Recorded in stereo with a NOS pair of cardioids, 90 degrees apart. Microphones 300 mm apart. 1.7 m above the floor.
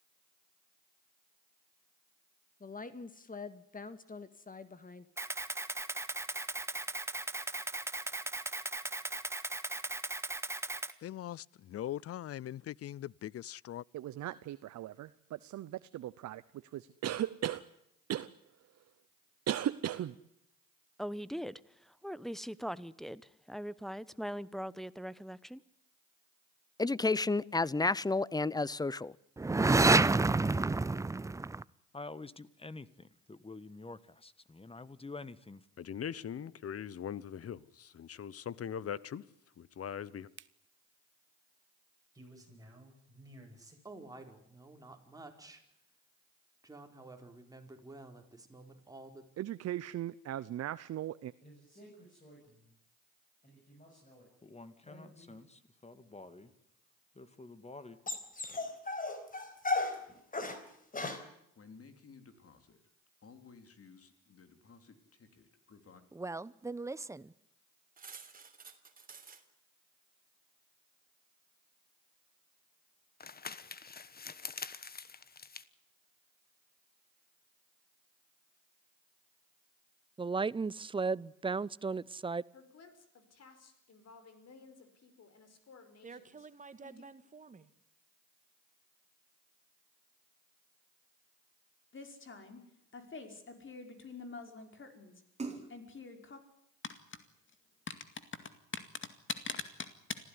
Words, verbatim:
The lightened sled bounced on its side behind. They lost no time in picking the biggest straw. It was not paper, however, but some vegetable product which was... Oh, he did. Or at least he thought he did, I replied, smiling broadly at the recollection. Education as national and as social. I always do anything that William York asks me, and I will do anything. Imagination carries one to the hills and shows something of that truth which lies behind. He was now near the city. Oh, I don't know, not much. John, however, remembered well at this moment all the... Education as national and... It is a sacred story to me, and if you must know it... But one cannot sense without a body, therefore the body... When making a deposit, always use the deposit ticket provided... Well, then listen. The lightened sled bounced on its side. Her glimpse of tasks involving millions of people and a score of nations. They're killing my dead men for me. This time, a face appeared between the muslin curtains and peered... Co-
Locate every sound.
2.6 s a woman speaking: 30° left, 1.7 m
5.2 s a camera shutter: 10° right, 1.4 m
11.0 s a man speaking: 50° left, 0.5 m
13.9 s a man speaking: 70° right, 0.8 m
17.0 s a cough: 55° right, 0.9 m
21.0 s a woman speaking: straight ahead, 1.0 m
26.8 s a man speaking: 15° left, 0.5 m
29.4 s a whoosh: 10° right, 0.5 m
31.9 s a man speaking: 20° left, 1.3 m
35.8 s a man speaking: 50° left, 1.0 m
40.4 s a finger snap: 40° right, 0.8 m
42.1 s a man speaking: 10° right, 10 m
43.9 s a woman speaking: 10° right, 4.5 m
49.4 s a man speaking: 60° right, 0.7 m
51.4 s a man speaking: 25° left, 8.5 m
54.4 s a man speaking: 20° left, 2.5 m
58.1 s a dog barking: 30° left, 4 m
61.5 s a man speaking: 50° left, 4 m
66.1 s a woman speaking: 10° right, 0.9 m
68.0 s cutlery clinking: 30° right, 3 m
73.2 s crumpling: 30° left, 1.2 m
80.2 s a woman speaking: 15° right, 0.7 m
82.5 s a woman speaking: 55° left, 5 m
86.0 s a woman speaking: 25° right, 1.8 m
91.9 s a woman speaking: 40° left, 5 m
95.4 s a splash: 20° right, 5 m
96.8 s tapping: 40° left, 2 m